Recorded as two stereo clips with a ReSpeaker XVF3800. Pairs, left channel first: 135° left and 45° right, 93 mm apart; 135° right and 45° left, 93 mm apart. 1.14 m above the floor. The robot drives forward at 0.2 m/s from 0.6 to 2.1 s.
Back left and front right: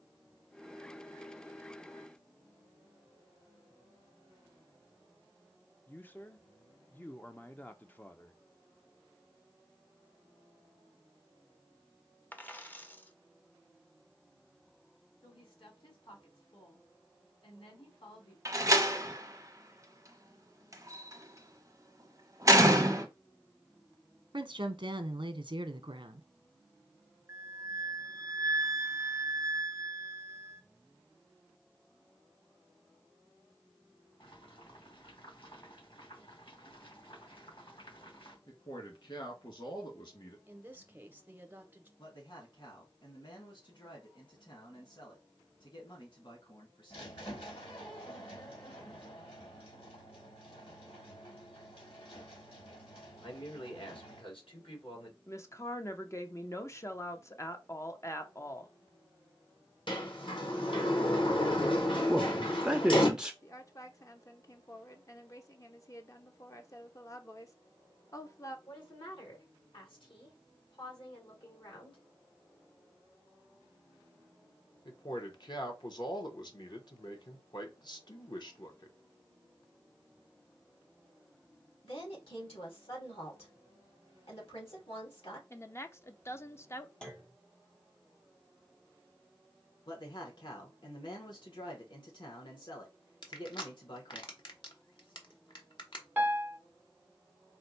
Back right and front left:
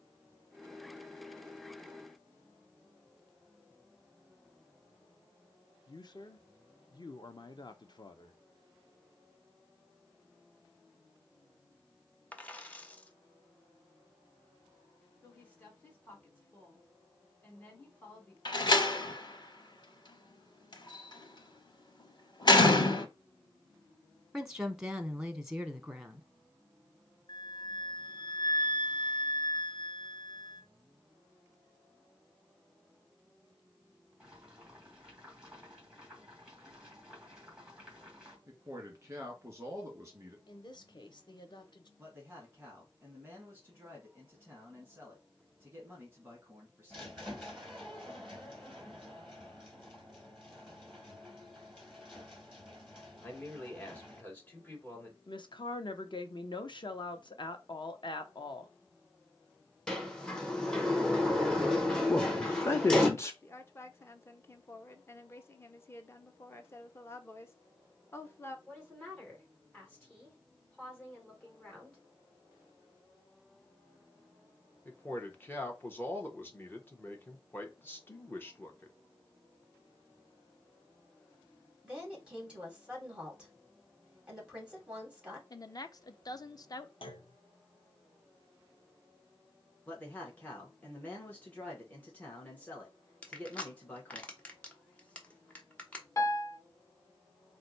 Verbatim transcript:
You, sir? You are my adopted father. So he stuffed his pockets full, and then he followed the... Prince jumped down and laid his ear to the ground. A pointed cap was all that was needed. In this case, the adopted... Well, they had a cow, and the man was to drive it into town and sell it, to get money to buy corn for sale. I merely asked because two people on the... Miss Carr never gave me no shell-outs at all, at all. Well, that isn't... The Archbishop's grandson came forward, and embracing him as he had done before, said with a loud voice, "Oh, Flo..." "What is the matter?" asked he, pausing and looking round. A pointed cap was all that was needed to make him quite distinguished looking. Then it came to a sudden halt, and the prince at once got... And the next a dozen stout... But they had a cow, and the man was to drive it into town and sell it, to get money to buy corn.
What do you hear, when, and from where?
5.9 s a man speaking: 160° right, 0.6 m
12.3 s a dropped coin: 170° left, 0.6 m
15.2 s a woman speaking: 155° left, 2.5 m
18.4 s a door slam: 100° right, 0.8 m
24.3 s a woman speaking: 40° right, 0.6 m
27.3 s a flute: 105° right, 0.6 m
34.2 s boiling: 125° left, 2 m
38.5 s a man speaking: 105° left, 1.5 m
40.5 s a woman speaking: 110° right, 0.9 m
42.0 s a man speaking: 115° left, 2.5 m
46.9 s a squeak: 135° left, 3.5 m
53.2 s a man speaking: 155° left, 2 m
55.3 s a woman speaking: 165° right, 0.8 m
59.9 s a sliding door: 145° left, 1.1 m
62.1 s a man speaking: 120° right, 0.5 m
63.4 s a woman speaking: 175° left, 0.7 m
68.7 s a woman speaking: 150° left, 2 m
74.8 s a man speaking: 160° left, 1.1 m
81.8 s a woman speaking: 125° left, 2.5 m
85.5 s a woman speaking: 170° right, 0.5 m
87.0 s a clunk: 145° right, 1.0 m
89.9 s a man speaking: 155° left, 1.2 m
93.2 s crushing: 150° left, 1.1 m
96.2 s a piano: 105° right, 0.6 m